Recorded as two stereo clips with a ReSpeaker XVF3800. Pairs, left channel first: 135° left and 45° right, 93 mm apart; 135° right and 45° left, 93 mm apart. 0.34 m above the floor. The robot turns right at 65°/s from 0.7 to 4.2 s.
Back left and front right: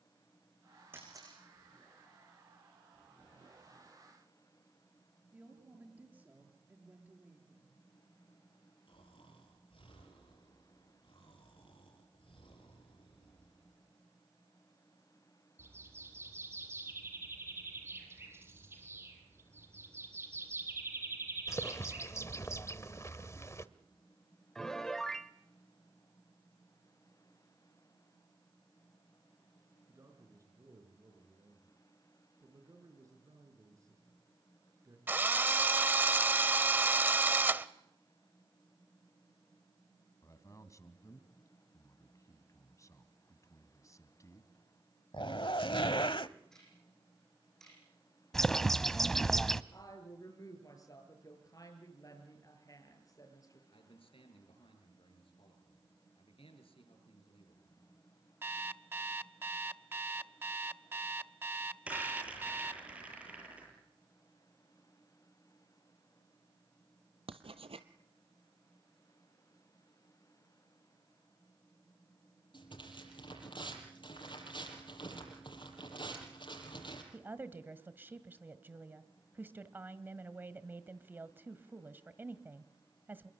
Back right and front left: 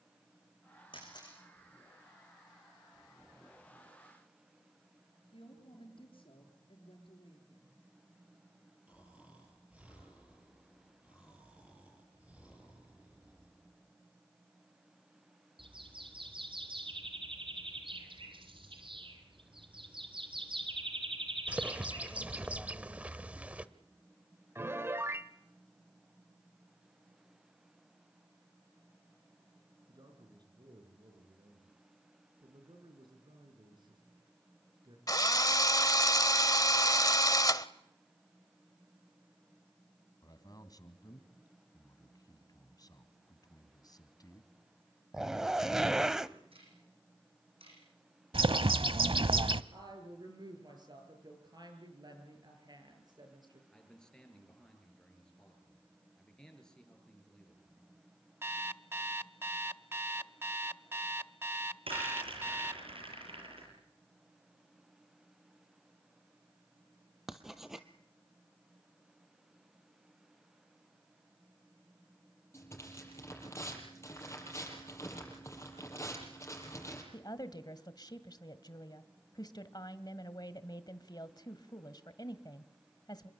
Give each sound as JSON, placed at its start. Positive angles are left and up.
{"t": 0.9, "sound": "a camera shutter", "azimuth_deg": -115, "distance_m": 8.5}
{"t": 5.3, "sound": "a woman speaking", "azimuth_deg": -115, "distance_m": 7.0}
{"t": 8.9, "sound": "snoring", "azimuth_deg": 120, "distance_m": 7.0}
{"t": 15.6, "sound": "a bird", "azimuth_deg": 20, "distance_m": 3.5}
{"t": 21.5, "sound": "a bird", "azimuth_deg": 110, "distance_m": 1.1}
{"t": 24.6, "sound": "a piano", "azimuth_deg": 55, "distance_m": 1.1}
{"t": 29.9, "sound": "a man speaking", "azimuth_deg": 10, "distance_m": 6.0}
{"t": 35.1, "sound": "a drill", "azimuth_deg": -105, "distance_m": 0.9}
{"t": 40.2, "sound": "a man speaking", "azimuth_deg": -175, "distance_m": 2.5}
{"t": 45.1, "sound": "a zipper", "azimuth_deg": 130, "distance_m": 0.9}
{"t": 46.5, "sound": "ticking", "azimuth_deg": 50, "distance_m": 9.0}
{"t": 48.3, "sound": "a bird", "azimuth_deg": 50, "distance_m": 0.9}
{"t": 49.7, "sound": "a woman speaking", "azimuth_deg": 85, "distance_m": 7.0}
{"t": 53.7, "sound": "a man speaking", "azimuth_deg": 145, "distance_m": 7.0}
{"t": 58.4, "sound": "an alarm clock", "azimuth_deg": 0, "distance_m": 0.7}
{"t": 61.9, "sound": "a rattle", "azimuth_deg": 30, "distance_m": 8.5}
{"t": 67.3, "sound": "writing", "azimuth_deg": -40, "distance_m": 1.5}
{"t": 72.5, "sound": "tearing paper", "azimuth_deg": 165, "distance_m": 6.5}
{"t": 77.1, "sound": "a woman speaking", "azimuth_deg": -110, "distance_m": 1.5}